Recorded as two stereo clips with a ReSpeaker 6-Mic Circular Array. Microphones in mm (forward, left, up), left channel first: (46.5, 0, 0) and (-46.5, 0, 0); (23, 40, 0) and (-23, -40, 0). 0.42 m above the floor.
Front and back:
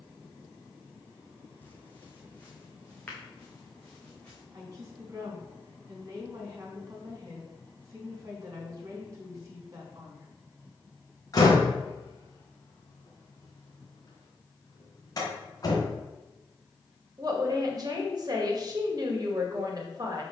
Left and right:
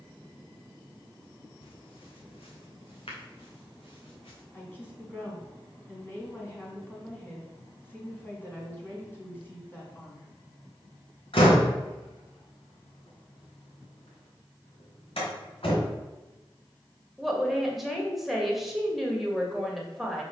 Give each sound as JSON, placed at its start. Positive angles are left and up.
{"t": 1.6, "sound": "footsteps", "azimuth_deg": 70, "distance_m": 1.5}
{"t": 4.5, "sound": "a woman speaking", "azimuth_deg": 130, "distance_m": 3.0}
{"t": 11.3, "sound": "a door slam", "azimuth_deg": 50, "distance_m": 2.5}
{"t": 17.2, "sound": "a woman speaking", "azimuth_deg": 150, "distance_m": 1.9}